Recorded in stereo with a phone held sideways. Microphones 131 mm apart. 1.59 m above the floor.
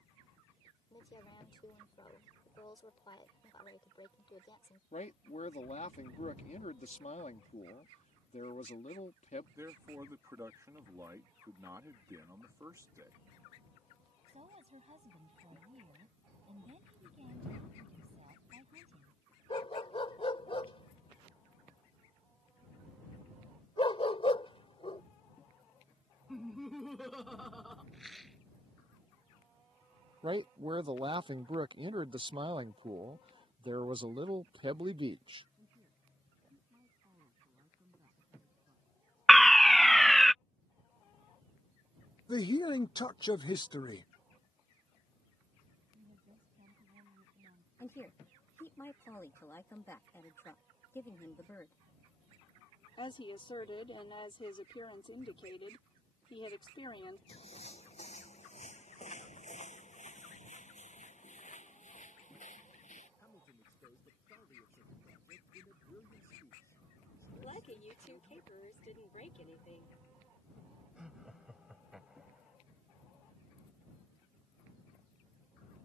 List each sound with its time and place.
0.9 s a woman speaking: 40° left (ahead or behind)
4.9 s a man speaking: 80° left
9.6 s a man speaking: 25° right (ahead or behind)
14.3 s a woman speaking: 60° right (ahead or behind)
19.5 s a dog barking: 45° left (ahead or behind)
26.3 s laughter: centre (ahead or behind)
27.9 s a rattle: 5° right (ahead or behind)
30.2 s a man speaking: 40° right (ahead or behind)
35.6 s a woman speaking: 30° right (ahead or behind)
39.3 s a fire alarm: centre (ahead or behind)
42.3 s a man speaking: 35° left (ahead or behind)
45.9 s a woman speaking: 80° right
47.8 s a woman speaking: 20° left (ahead or behind)
53.0 s a woman speaking: 45° left (ahead or behind)
57.3 s footsteps: 55° left (ahead or behind); by 63.1 s 75° left (ahead or behind)
63.2 s a man speaking: 20° left (ahead or behind)
67.4 s a woman speaking: 70° left (ahead or behind)
71.0 s laughter: 10° right (ahead or behind)